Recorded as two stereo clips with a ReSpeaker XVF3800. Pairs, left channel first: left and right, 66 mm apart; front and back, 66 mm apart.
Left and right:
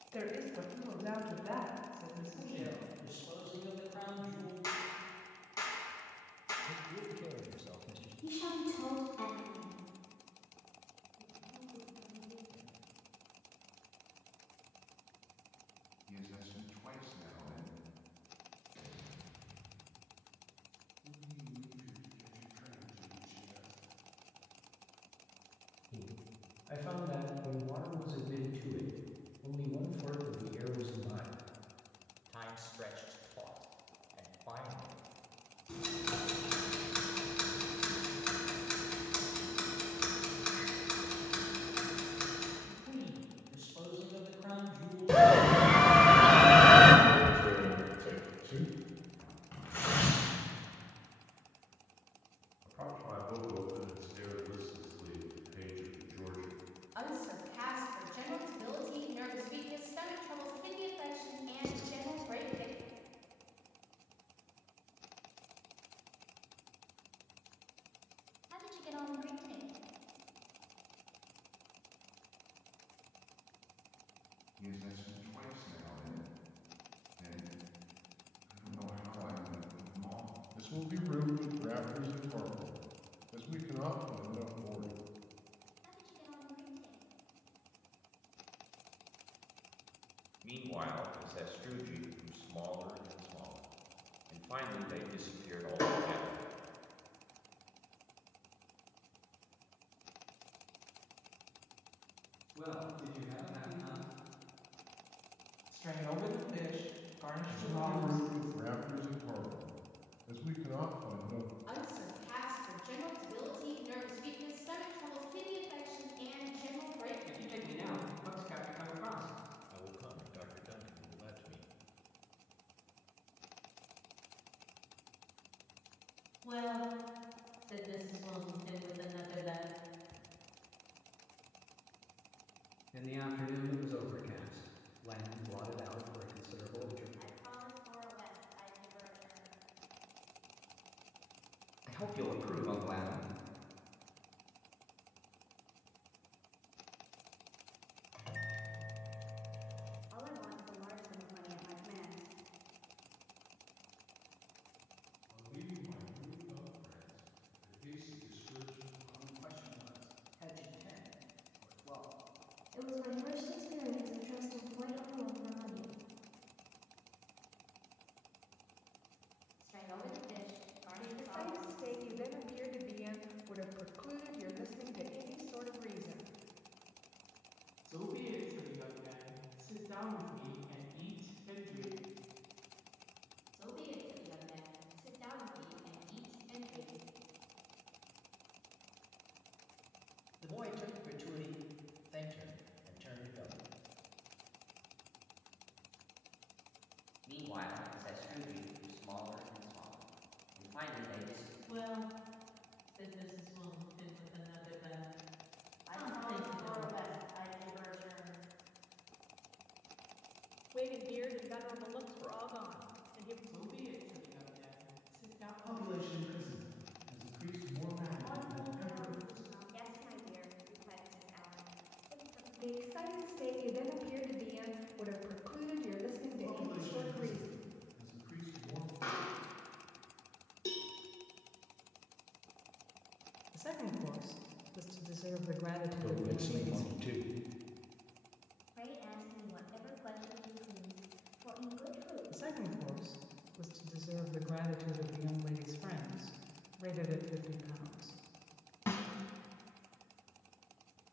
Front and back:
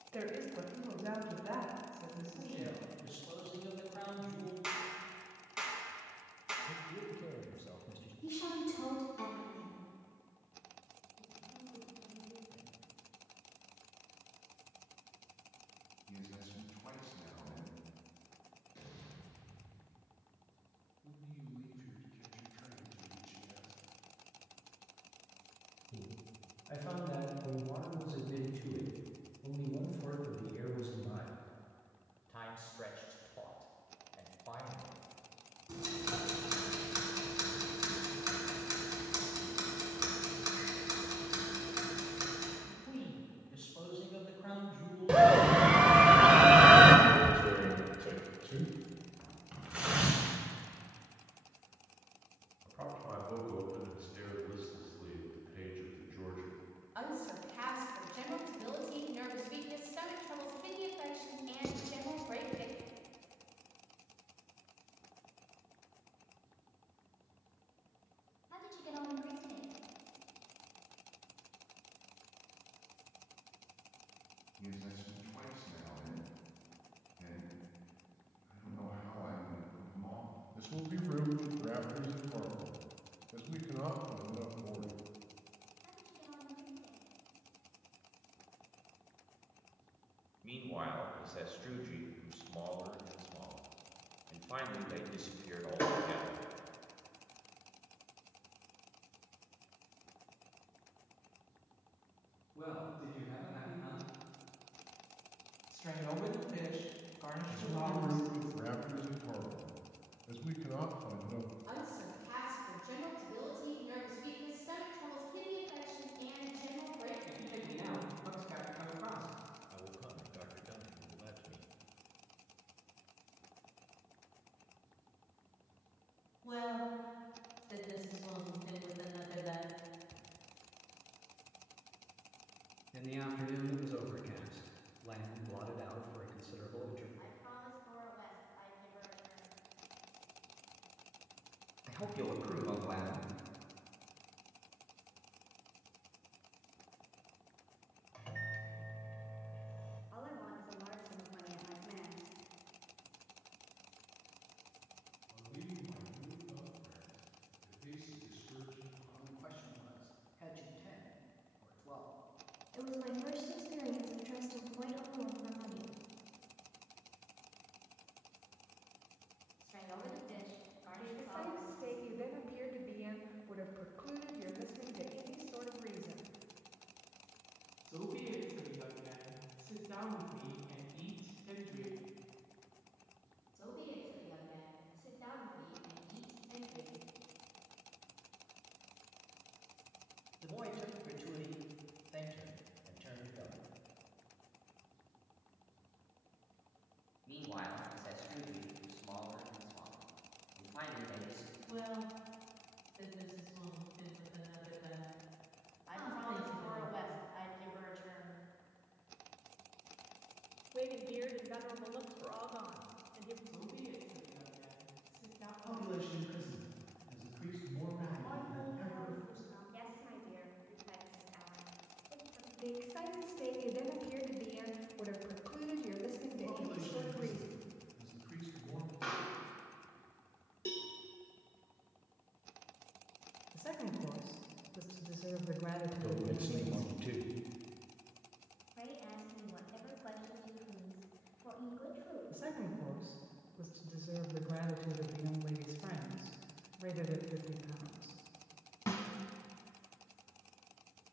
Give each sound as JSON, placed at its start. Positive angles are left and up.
{"t": 0.1, "sound": "a woman speaking", "azimuth_deg": -135, "distance_m": 1.1}
{"t": 2.2, "sound": "a man speaking", "azimuth_deg": 55, "distance_m": 2.5}
{"t": 4.6, "sound": "a clap", "azimuth_deg": 100, "distance_m": 1.9}
{"t": 6.7, "sound": "a man speaking", "azimuth_deg": -25, "distance_m": 1.0}
{"t": 8.2, "sound": "a woman speaking", "azimuth_deg": 45, "distance_m": 3.0}
{"t": 11.2, "sound": "a man speaking", "azimuth_deg": -55, "distance_m": 3.0}
{"t": 16.1, "sound": "a man speaking", "azimuth_deg": -30, "distance_m": 2.5}
{"t": 18.8, "sound": "an explosion", "azimuth_deg": 5, "distance_m": 3.5}
{"t": 21.0, "sound": "a man speaking", "azimuth_deg": -85, "distance_m": 2.5}
{"t": 25.9, "sound": "a man speaking", "azimuth_deg": 30, "distance_m": 2.5}
{"t": 32.3, "sound": "a man speaking", "azimuth_deg": -5, "distance_m": 0.9}
{"t": 35.7, "sound": "ticking", "azimuth_deg": 165, "distance_m": 1.4}
{"t": 42.7, "sound": "a man speaking", "azimuth_deg": -70, "distance_m": 2.0}
{"t": 45.1, "sound": "a scream", "azimuth_deg": 155, "distance_m": 1.0}
{"t": 47.0, "sound": "tearing paper", "azimuth_deg": 120, "distance_m": 2.0}
{"t": 52.6, "sound": "a man speaking", "azimuth_deg": -115, "distance_m": 3.0}
{"t": 57.0, "sound": "a woman speaking", "azimuth_deg": -125, "distance_m": 2.0}
{"t": 61.6, "sound": "writing", "azimuth_deg": -90, "distance_m": 0.5}
{"t": 68.5, "sound": "a woman speaking", "azimuth_deg": -15, "distance_m": 1.5}
{"t": 74.6, "sound": "a man speaking", "azimuth_deg": -40, "distance_m": 2.5}
{"t": 80.5, "sound": "a man speaking", "azimuth_deg": -145, "distance_m": 1.3}
{"t": 85.8, "sound": "a woman speaking", "azimuth_deg": 170, "distance_m": 1.4}
{"t": 90.4, "sound": "a man speaking", "azimuth_deg": -115, "distance_m": 1.1}
{"t": 95.8, "sound": "a thud", "azimuth_deg": 60, "distance_m": 1.7}
{"t": 102.5, "sound": "a man speaking", "azimuth_deg": -35, "distance_m": 2.5}
{"t": 105.7, "sound": "a woman speaking", "azimuth_deg": 40, "distance_m": 2.0}
{"t": 107.5, "sound": "a man speaking", "azimuth_deg": -70, "distance_m": 1.2}
{"t": 111.7, "sound": "a woman speaking", "azimuth_deg": 160, "distance_m": 3.0}
{"t": 117.2, "sound": "a man speaking", "azimuth_deg": 165, "distance_m": 2.5}
{"t": 119.7, "sound": "a man speaking", "azimuth_deg": -155, "distance_m": 0.9}
{"t": 126.4, "sound": "a woman speaking", "azimuth_deg": 35, "distance_m": 3.5}
{"t": 130.1, "sound": "a cupboard door", "azimuth_deg": -135, "distance_m": 1.3}
{"t": 132.9, "sound": "a man speaking", "azimuth_deg": 80, "distance_m": 1.0}
{"t": 137.2, "sound": "a woman speaking", "azimuth_deg": 25, "distance_m": 3.0}
{"t": 141.9, "sound": "a man speaking", "azimuth_deg": 150, "distance_m": 1.1}
{"t": 148.1, "sound": "a microwave", "azimuth_deg": -35, "distance_m": 0.6}
{"t": 150.1, "sound": "a woman speaking", "azimuth_deg": -65, "distance_m": 1.0}
{"t": 155.3, "sound": "a man speaking", "azimuth_deg": -45, "distance_m": 3.5}
{"t": 159.1, "sound": "a man speaking", "azimuth_deg": 60, "distance_m": 2.5}
{"t": 162.7, "sound": "a woman speaking", "azimuth_deg": -100, "distance_m": 2.0}
{"t": 169.6, "sound": "a woman speaking", "azimuth_deg": 55, "distance_m": 2.0}
{"t": 170.9, "sound": "a woman speaking", "azimuth_deg": 150, "distance_m": 1.1}
{"t": 177.9, "sound": "a woman speaking", "azimuth_deg": -120, "distance_m": 3.0}
{"t": 183.6, "sound": "a woman speaking", "azimuth_deg": 5, "distance_m": 3.0}
{"t": 190.4, "sound": "a man speaking", "azimuth_deg": 170, "distance_m": 1.4}
{"t": 197.3, "sound": "a man speaking", "azimuth_deg": 40, "distance_m": 2.0}
{"t": 201.7, "sound": "a woman speaking", "azimuth_deg": 135, "distance_m": 3.0}
{"t": 205.9, "sound": "a woman speaking", "azimuth_deg": 85, "distance_m": 2.5}
{"t": 210.7, "sound": "a woman speaking", "azimuth_deg": 140, "distance_m": 1.0}
{"t": 213.5, "sound": "a woman speaking", "azimuth_deg": 10, "distance_m": 1.9}
{"t": 215.6, "sound": "a man speaking", "azimuth_deg": -60, "distance_m": 1.9}
{"t": 218.2, "sound": "a woman speaking", "azimuth_deg": 50, "distance_m": 3.5}
{"t": 219.7, "sound": "a woman speaking", "azimuth_deg": 155, "distance_m": 1.6}
{"t": 222.6, "sound": "a woman speaking", "azimuth_deg": -70, "distance_m": 1.3}
{"t": 226.4, "sound": "a man speaking", "azimuth_deg": 95, "distance_m": 2.5}
{"t": 229.0, "sound": "a pop", "azimuth_deg": 80, "distance_m": 2.0}
{"t": 230.7, "sound": "a cowbell", "azimuth_deg": 55, "distance_m": 1.0}
{"t": 233.5, "sound": "a woman speaking", "azimuth_deg": -15, "distance_m": 1.0}
{"t": 235.9, "sound": "a man speaking", "azimuth_deg": 150, "distance_m": 0.9}
{"t": 238.8, "sound": "a woman speaking", "azimuth_deg": 40, "distance_m": 1.7}
{"t": 242.3, "sound": "a woman speaking", "azimuth_deg": -165, "distance_m": 1.0}
{"t": 248.9, "sound": "a snare drum", "azimuth_deg": 40, "distance_m": 0.8}